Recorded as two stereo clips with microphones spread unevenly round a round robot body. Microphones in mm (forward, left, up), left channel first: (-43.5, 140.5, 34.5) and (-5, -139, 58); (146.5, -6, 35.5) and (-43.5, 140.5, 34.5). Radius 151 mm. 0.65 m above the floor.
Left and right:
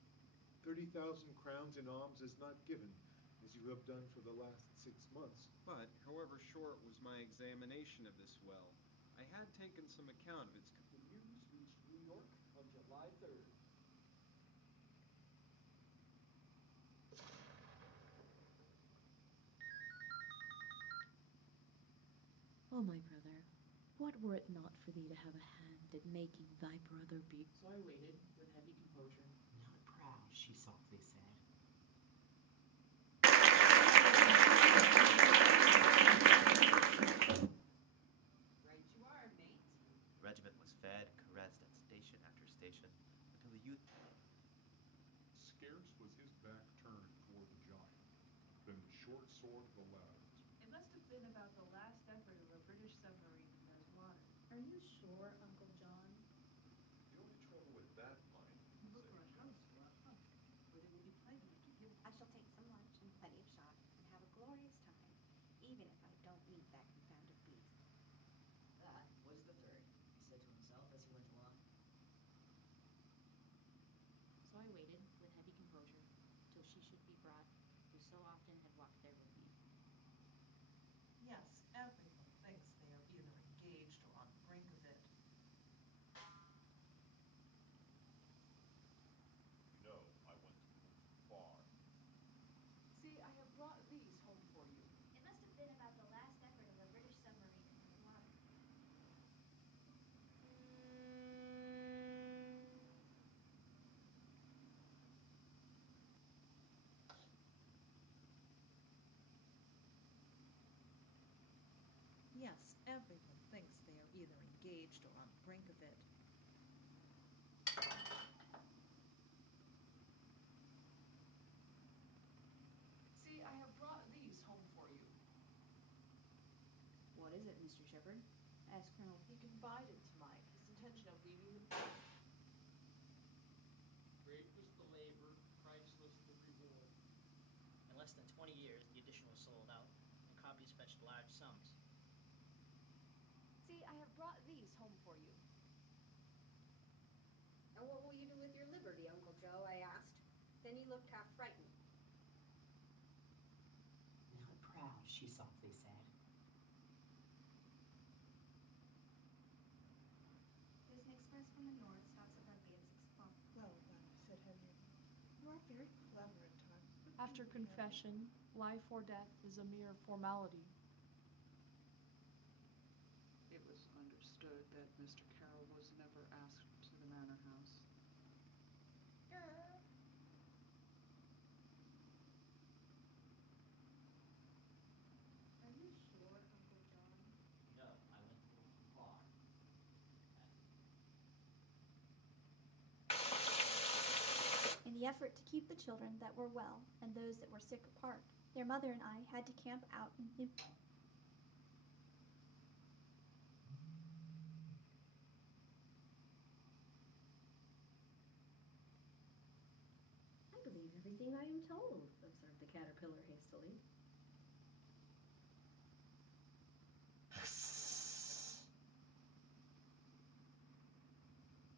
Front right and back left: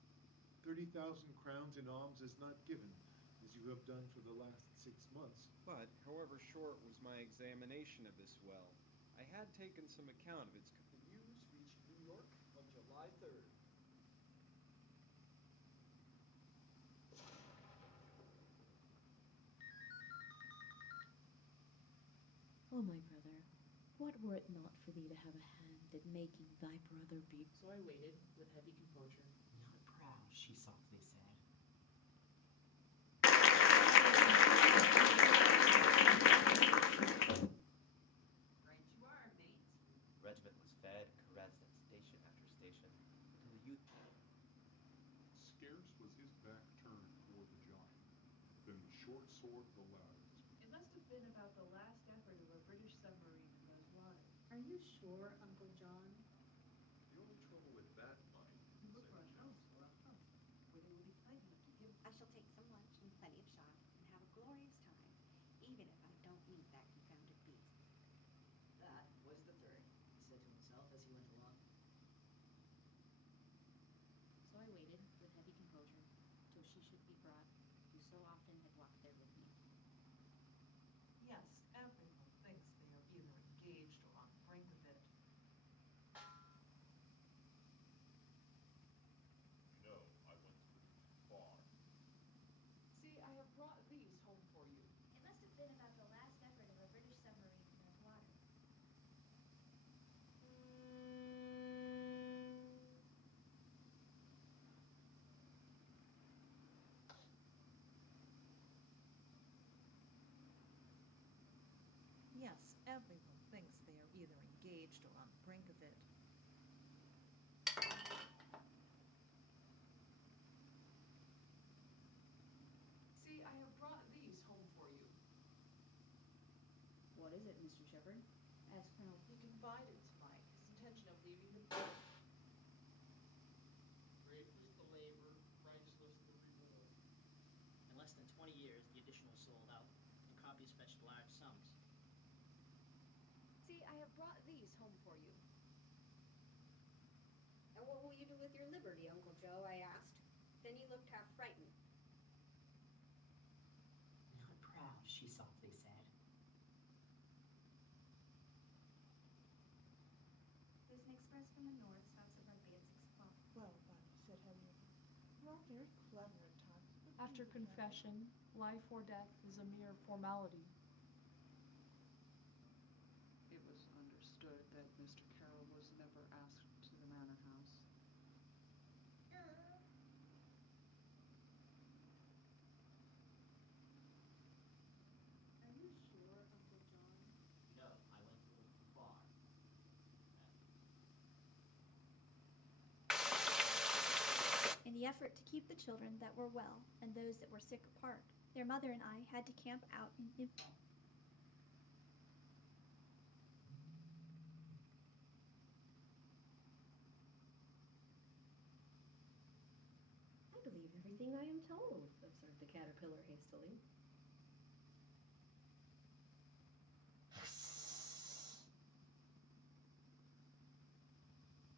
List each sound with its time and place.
0.6 s a man speaking: 115° left, 1.2 m
5.7 s a man speaking: 100° left, 0.7 m
10.9 s a man speaking: 50° left, 3 m
17.1 s an explosion: 75° right, 1.1 m
19.6 s a ringtone: 60° right, 0.8 m
22.7 s a woman speaking: 65° right, 0.6 m
27.5 s a woman speaking: 15° left, 1.9 m
29.5 s a woman speaking: 55° right, 2.5 m
33.2 s a clap: 45° right, 0.6 m
38.6 s a woman speaking: 15° right, 5 m
40.2 s a man speaking: 100° right, 0.9 m
43.9 s a gunshot: 35° right, 4 m
45.4 s a man speaking: 45° right, 1.3 m
50.6 s a woman speaking: 45° right, 3 m
54.5 s a woman speaking: 60° left, 2.5 m
57.1 s a man speaking: 15° right, 3 m
58.8 s a man speaking: 45° right, 3.5 m
62.0 s a woman speaking: 15° left, 1.6 m
68.8 s a man speaking: 10° right, 4.5 m
74.5 s a woman speaking: 55° right, 0.9 m
81.2 s a woman speaking: 35° right, 4 m
86.2 s a snare drum: 60° left, 2.5 m
89.7 s a man speaking: 10° left, 3.5 m
92.9 s a woman speaking: 25° left, 2.5 m
95.1 s a woman speaking: 25° right, 5.5 m
100.4 s a violin: 25° right, 3 m
107.1 s writing: 10° right, 3 m
112.3 s a woman speaking: 120° left, 0.7 m
117.7 s dishes clattering: 55° left, 1.6 m
123.2 s a woman speaking: 35° right, 4 m
127.2 s a woman speaking: 55° right, 0.8 m
129.3 s a woman speaking: 5° left, 3.5 m
131.7 s a gunshot: 35° left, 2 m
134.2 s a woman speaking: 30° right, 6 m
137.9 s a man speaking: 55° right, 1.3 m
143.6 s a woman speaking: 10° left, 0.9 m
147.8 s a woman speaking: 25° left, 2 m
154.3 s a woman speaking: 5° right, 3.5 m
160.9 s a woman speaking: 45° right, 3.5 m
163.6 s a woman speaking: 85° left, 1.3 m
167.2 s a woman speaking: 55° right, 0.7 m
173.5 s a woman speaking: 45° right, 1.1 m
179.3 s a child speaking: 175° left, 1.0 m
185.6 s a woman speaking: 45° right, 1.7 m
187.7 s a man speaking: 15° right, 5.5 m
193.1 s frying: 55° left, 0.6 m
194.8 s a woman speaking: 5° right, 0.8 m
200.6 s a snare drum: 20° right, 5.5 m
203.6 s a phone buzzing: 35° right, 5 m
210.5 s a woman speaking: 100° left, 1.5 m
217.3 s a hiss: 160° right, 1.0 m